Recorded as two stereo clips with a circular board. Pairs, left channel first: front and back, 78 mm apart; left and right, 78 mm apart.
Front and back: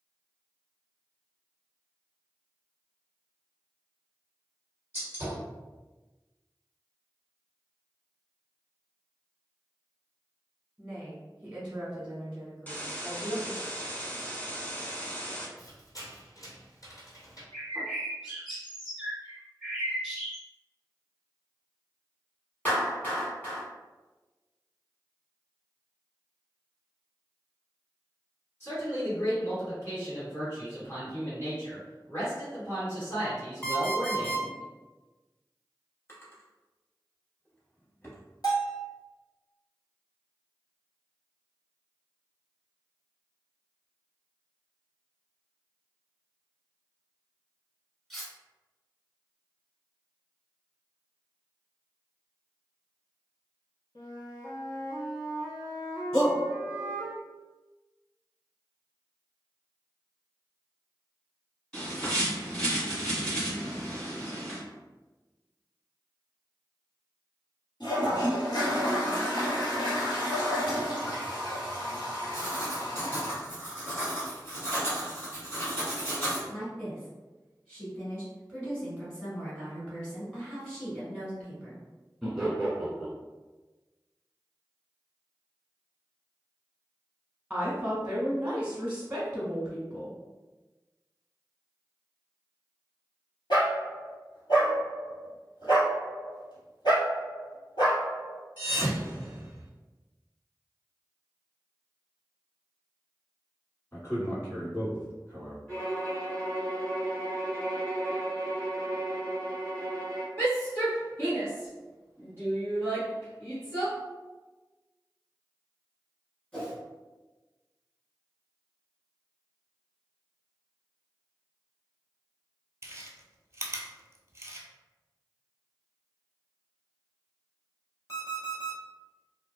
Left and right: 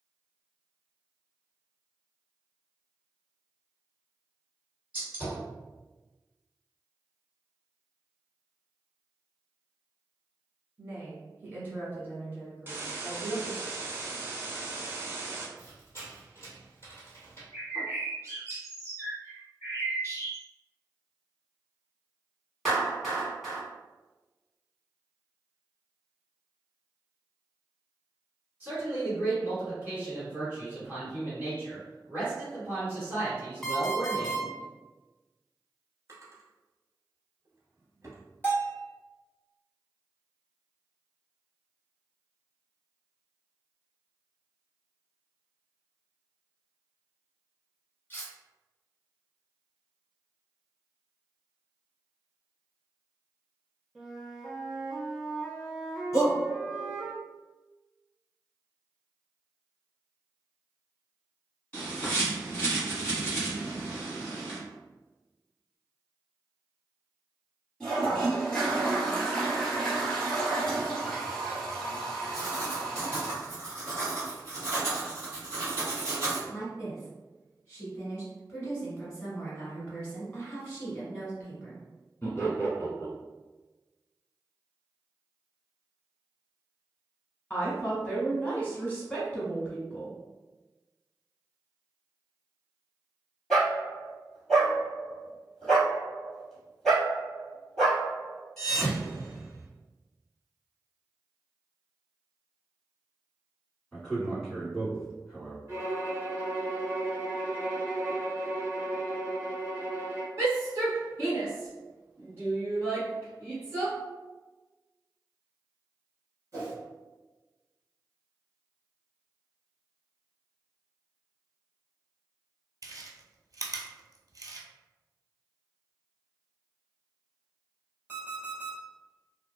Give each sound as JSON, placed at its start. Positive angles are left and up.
{"t": 4.9, "sound": "a gunshot", "azimuth_deg": -30, "distance_m": 2.0}
{"t": 10.8, "sound": "a woman speaking", "azimuth_deg": -110, "distance_m": 1.1}
{"t": 12.7, "sound": "a hiss", "azimuth_deg": -55, "distance_m": 0.6}
{"t": 15.6, "sound": "a squeak", "azimuth_deg": 40, "distance_m": 1.1}
{"t": 17.5, "sound": "a bird", "azimuth_deg": -95, "distance_m": 1.1}
{"t": 22.6, "sound": "a clap", "azimuth_deg": 5, "distance_m": 1.4}
{"t": 28.6, "sound": "a man speaking", "azimuth_deg": -35, "distance_m": 1.7}
{"t": 33.6, "sound": "an alarm clock", "azimuth_deg": 15, "distance_m": 0.7}
{"t": 36.1, "sound": "a drawer", "azimuth_deg": -50, "distance_m": 1.0}
{"t": 38.4, "sound": "a bell", "azimuth_deg": 25, "distance_m": 0.9}
{"t": 48.1, "sound": "cutlery clinking", "azimuth_deg": 85, "distance_m": 0.9}
{"t": 54.0, "sound": "a flute", "azimuth_deg": -5, "distance_m": 0.6}
{"t": 56.1, "sound": "a shout", "azimuth_deg": 60, "distance_m": 1.6}
{"t": 61.7, "sound": "a bird", "azimuth_deg": 55, "distance_m": 1.7}
{"t": 67.8, "sound": "a toilet flushing", "azimuth_deg": 5, "distance_m": 1.4}
{"t": 72.3, "sound": "writing", "azimuth_deg": -50, "distance_m": 1.8}
{"t": 76.5, "sound": "a woman speaking", "azimuth_deg": 60, "distance_m": 1.1}
{"t": 82.2, "sound": "laughter", "azimuth_deg": 90, "distance_m": 1.2}
{"t": 87.5, "sound": "a woman speaking", "azimuth_deg": 125, "distance_m": 1.0}
{"t": 93.5, "sound": "a dog barking", "azimuth_deg": 5, "distance_m": 1.6}
{"t": 98.6, "sound": "a thud", "azimuth_deg": 0, "distance_m": 1.5}
{"t": 103.9, "sound": "a man speaking", "azimuth_deg": 0, "distance_m": 1.7}
{"t": 105.7, "sound": "a violin", "azimuth_deg": -60, "distance_m": 1.8}
{"t": 110.4, "sound": "a shout", "azimuth_deg": -45, "distance_m": 1.4}
{"t": 116.5, "sound": "a whoosh", "azimuth_deg": -65, "distance_m": 1.6}
{"t": 122.8, "sound": "chewing", "azimuth_deg": -125, "distance_m": 0.5}
{"t": 128.1, "sound": "an alarm clock", "azimuth_deg": -35, "distance_m": 1.5}